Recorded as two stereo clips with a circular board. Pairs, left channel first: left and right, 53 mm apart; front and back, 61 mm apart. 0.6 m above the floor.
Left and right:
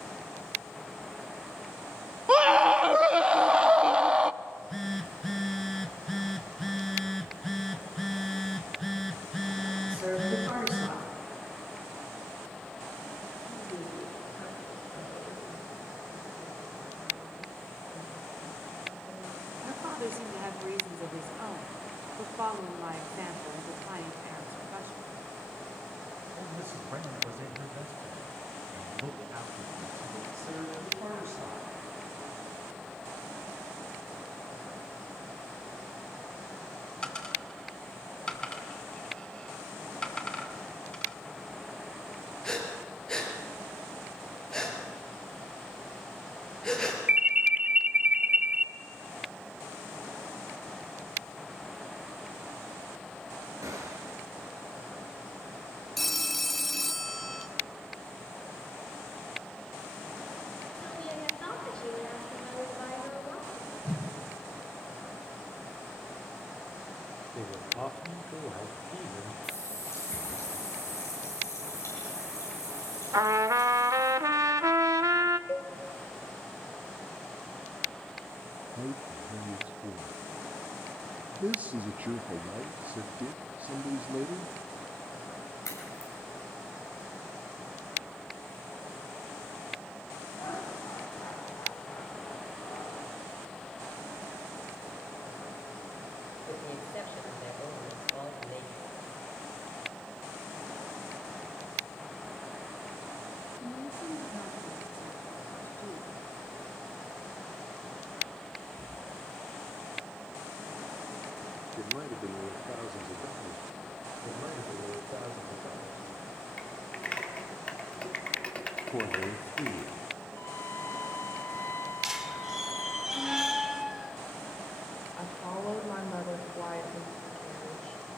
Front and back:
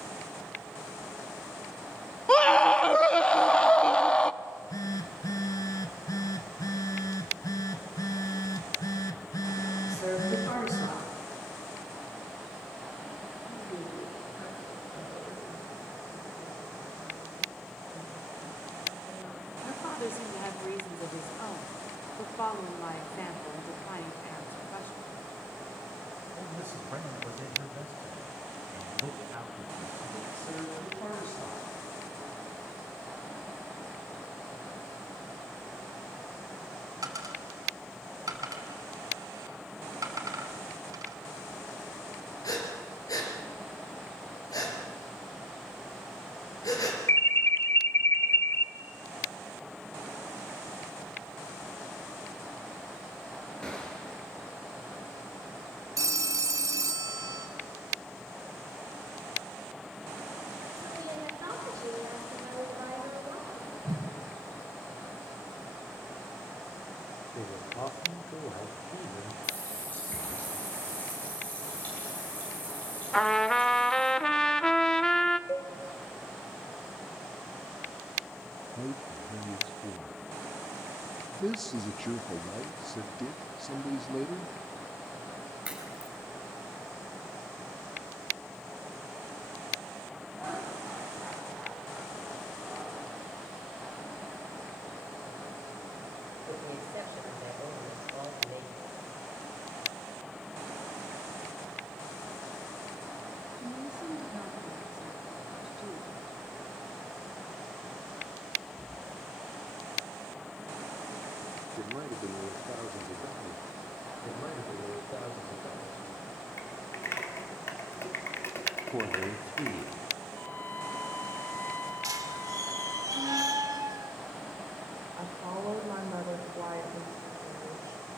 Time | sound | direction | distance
2.3 | a scream | 50° right | 0.6 m
4.4 | a phone buzzing | 5° left | 1.3 m
9.9 | a woman speaking | 30° right | 9 m
13.5 | a woman speaking | 45° left | 7.5 m
19.6 | a woman speaking | 50° right | 1.7 m
26.4 | a man speaking | 125° right | 3.5 m
30.3 | a woman speaking | 55° right | 4 m
37.0 | a dropped coin | 165° left | 1.9 m
42.4 | breathing | 10° left | 4 m
47.1 | an alarm | 30° right | 0.7 m
53.6 | a gunshot | 75° right | 3.5 m
56.0 | a phone ringing | straight behind | 1.1 m
60.8 | a woman speaking | 160° left | 3 m
63.9 | a whoosh | 175° left | 2.5 m
67.3 | a man speaking | 15° left | 1.7 m
69.4 | a running tap | 65° left | 8 m
73.1 | a trumpet | 80° right | 0.6 m
75.5 | a cowbell | 45° left | 1.6 m
78.8 | a man speaking | 80° right | 0.6 m
85.7 | a crack | 105° left | 6.5 m
90.4 | laughter | 80° left | 5 m
96.5 | a man speaking | 140° left | 3.5 m
103.6 | a woman speaking | 110° left | 1.6 m
108.7 | a cupboard door | 45° left | 8 m
111.8 | a man speaking | 175° right | 0.9 m
114.2 | a man speaking | 60° right | 2.5 m
116.6 | typing on a keyboard | 30° left | 1.8 m
118.9 | a man speaking | 125° left | 1.2 m
120.3 | a violin | 55° left | 1.2 m
122.0 | a squeak | 170° right | 0.9 m
125.2 | a woman speaking | 165° left | 2.5 m